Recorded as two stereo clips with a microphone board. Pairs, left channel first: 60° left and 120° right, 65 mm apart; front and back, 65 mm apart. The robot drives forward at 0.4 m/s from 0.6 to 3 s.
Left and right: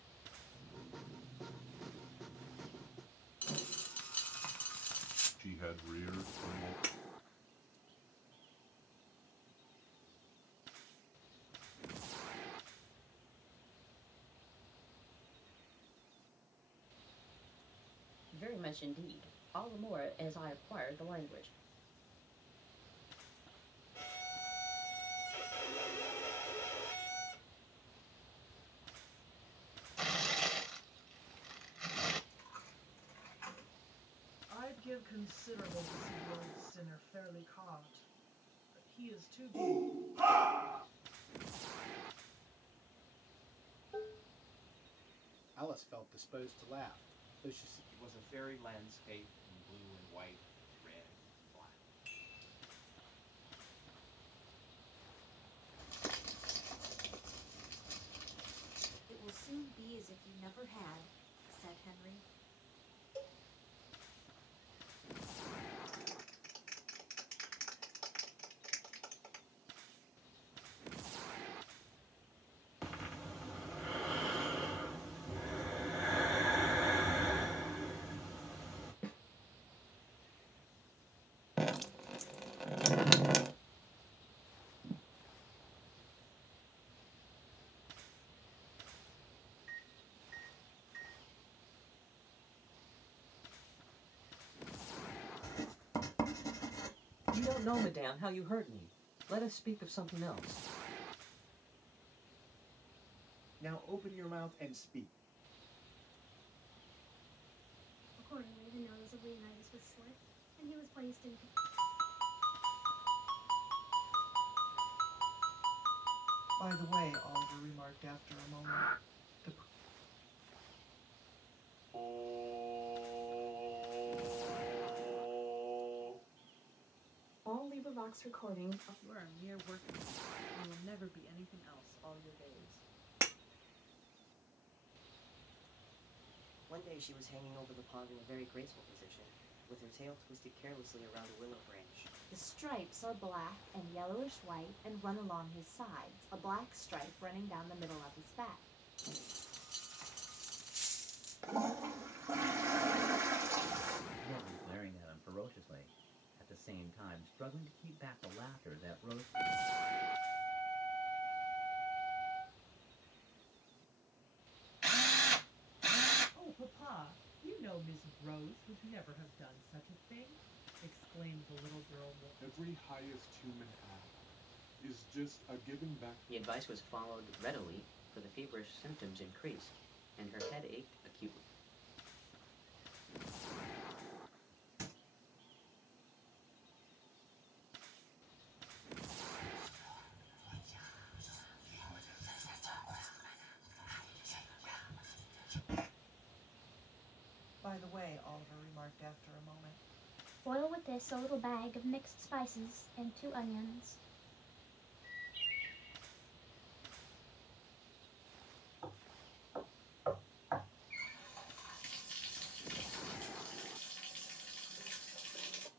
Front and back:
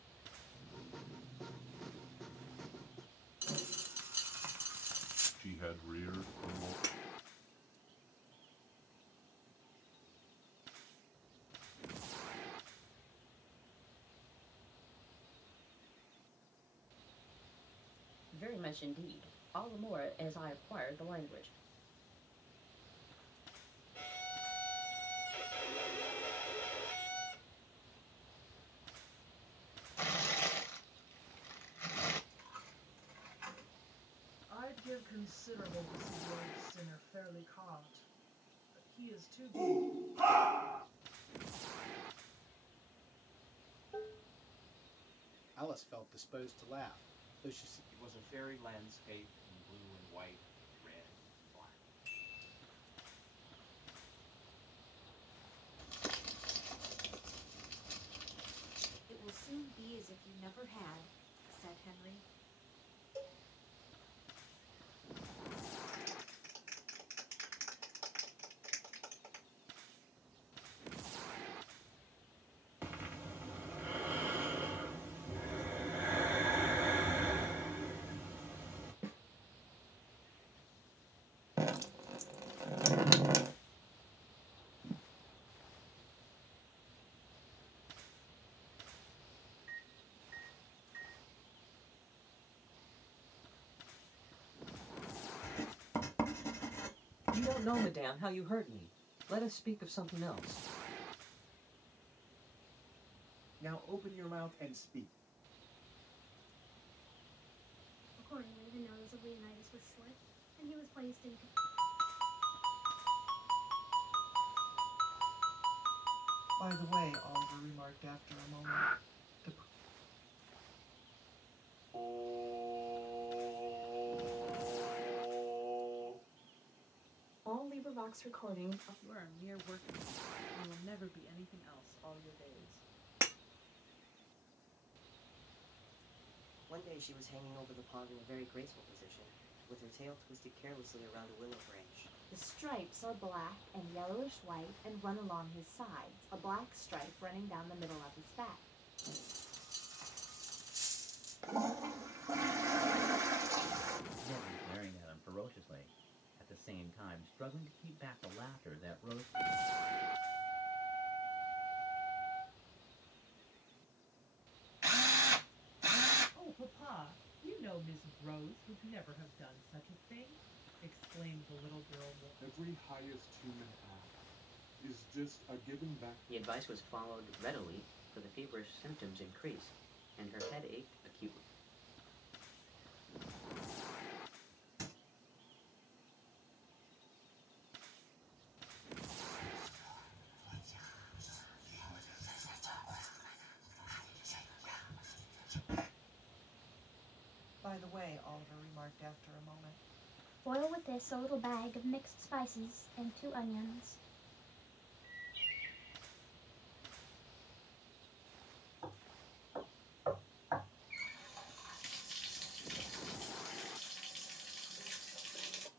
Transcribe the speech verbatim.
Jihad rear remote. Very much indeed. All the more as I acquired the language. I'd give considerable to see Lord Stinner fairly caught, but he is too deep. Alice felt disposed to laugh, though she said it was a fairy landscape in blue and white, red and black. It will soon be as if you never had, said Henry. You don't know, madame, how you hurt me. Let us speak of something else. Now open your mouth and speak. Accordingly, the nose of Leonidas was slit, and he was placed in... By the way, Oliver remarked after a moment, the... All LibriVox recordings... You are a mere working bee. You will never be anything else all your days. One day she was hanging over the pond in a very graceful position, with her tail twisted carelessly around a willow branch. The stripes are black and yellowish white and run along his sides, a black stripe running down the middle of his back. Deb was glaring at him ferociously, at the same time struggling to keep back the laughter that rose. Oh, Papa, you know Miss Rose would never have done such a thing, exclaimed the little girl. Every highest human act is just a giving back. The advice was followed readily, for the feverish symptoms increased, and her head ached acutely. By the way, Oliver remarked after a moment, boil with this a little bag of mixed spices and two onions.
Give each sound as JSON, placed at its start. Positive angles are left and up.
{"t": 3.4, "sound": "a dropped coin", "azimuth_deg": 125, "distance_m": 0.6}
{"t": 5.4, "sound": "a man speaking", "azimuth_deg": 35, "distance_m": 1.2}
{"t": 6.8, "sound": "breaking glass", "azimuth_deg": 180, "distance_m": 1.1}
{"t": 18.3, "sound": "a woman speaking", "azimuth_deg": 25, "distance_m": 0.9}
{"t": 23.9, "sound": "a violin", "azimuth_deg": 50, "distance_m": 0.6}
{"t": 30.0, "sound": "tearing paper", "azimuth_deg": -15, "distance_m": 0.6}
{"t": 32.3, "sound": "a dropped coin", "azimuth_deg": 115, "distance_m": 1.4}
{"t": 34.5, "sound": "a woman speaking", "azimuth_deg": 180, "distance_m": 2.5}
{"t": 39.5, "sound": "a shout", "azimuth_deg": -155, "distance_m": 1.4}
{"t": 43.9, "sound": "dishes clattering", "azimuth_deg": 0, "distance_m": 0.9}
{"t": 45.6, "sound": "a man speaking", "azimuth_deg": -95, "distance_m": 1.0}
{"t": 47.9, "sound": "a man speaking", "azimuth_deg": 130, "distance_m": 2.0}
{"t": 52.0, "sound": "a chime", "azimuth_deg": 175, "distance_m": 2.0}
{"t": 55.8, "sound": "crumpling", "azimuth_deg": 55, "distance_m": 1.1}
{"t": 59.1, "sound": "a woman speaking", "azimuth_deg": 40, "distance_m": 1.2}
{"t": 63.1, "sound": "a cowbell", "azimuth_deg": 125, "distance_m": 1.8}
{"t": 65.9, "sound": "a clap", "azimuth_deg": 135, "distance_m": 1.9}
{"t": 72.8, "sound": "breathing", "azimuth_deg": 150, "distance_m": 2.0}
{"t": 79.0, "sound": "a snare drum", "azimuth_deg": 130, "distance_m": 0.8}
{"t": 81.6, "sound": "dripping", "azimuth_deg": 145, "distance_m": 0.5}
{"t": 84.8, "sound": "a thud", "azimuth_deg": -110, "distance_m": 0.5}
{"t": 89.7, "sound": "a microwave", "azimuth_deg": 180, "distance_m": 0.7}
{"t": 95.4, "sound": "writing", "azimuth_deg": 45, "distance_m": 0.9}
{"t": 97.3, "sound": "a man speaking", "azimuth_deg": 45, "distance_m": 1.1}
{"t": 103.6, "sound": "a man speaking", "azimuth_deg": 155, "distance_m": 1.8}
{"t": 108.2, "sound": "a woman speaking", "azimuth_deg": -125, "distance_m": 1.6}
{"t": 111.6, "sound": "a ringtone", "azimuth_deg": 80, "distance_m": 1.2}
{"t": 116.6, "sound": "a woman speaking", "azimuth_deg": 150, "distance_m": 2.0}
{"t": 118.6, "sound": "breathing", "azimuth_deg": 80, "distance_m": 0.6}
{"t": 121.9, "sound": "singing", "azimuth_deg": 180, "distance_m": 2.0}
{"t": 127.5, "sound": "a woman speaking", "azimuth_deg": 85, "distance_m": 1.5}
{"t": 129.0, "sound": "a woman speaking", "azimuth_deg": 20, "distance_m": 1.2}
{"t": 133.2, "sound": "breaking glass", "azimuth_deg": -150, "distance_m": 0.6}
{"t": 136.7, "sound": "a man speaking", "azimuth_deg": -165, "distance_m": 1.2}
{"t": 142.3, "sound": "a woman speaking", "azimuth_deg": 180, "distance_m": 0.9}
{"t": 149.0, "sound": "a dropped coin", "azimuth_deg": 160, "distance_m": 1.3}
{"t": 151.4, "sound": "a toilet flushing", "azimuth_deg": -160, "distance_m": 0.6}
{"t": 154.2, "sound": "a man speaking", "azimuth_deg": -125, "distance_m": 1.1}
{"t": 159.3, "sound": "a trumpet", "azimuth_deg": 110, "distance_m": 1.3}
{"t": 164.8, "sound": "a drill", "azimuth_deg": 140, "distance_m": 2.0}
{"t": 166.3, "sound": "a woman speaking", "azimuth_deg": 45, "distance_m": 1.7}
{"t": 172.4, "sound": "a man speaking", "azimuth_deg": 155, "distance_m": 1.8}
{"t": 176.3, "sound": "a man speaking", "azimuth_deg": 145, "distance_m": 1.1}
{"t": 180.4, "sound": "a cowbell", "azimuth_deg": 140, "distance_m": 1.7}
{"t": 184.8, "sound": "a squeak", "azimuth_deg": -160, "distance_m": 1.3}
{"t": 189.1, "sound": "whispering", "azimuth_deg": -175, "distance_m": 2.0}
{"t": 195.7, "sound": "a door slam", "azimuth_deg": 140, "distance_m": 1.8}
{"t": 197.6, "sound": "a woman speaking", "azimuth_deg": 115, "distance_m": 1.8}
{"t": 200.4, "sound": "a woman speaking", "azimuth_deg": 20, "distance_m": 1.0}
{"t": 205.0, "sound": "a bird", "azimuth_deg": 180, "distance_m": 2.0}
{"t": 208.8, "sound": "knocking", "azimuth_deg": 180, "distance_m": 1.9}
{"t": 210.9, "sound": "a running tap", "azimuth_deg": 90, "distance_m": 0.8}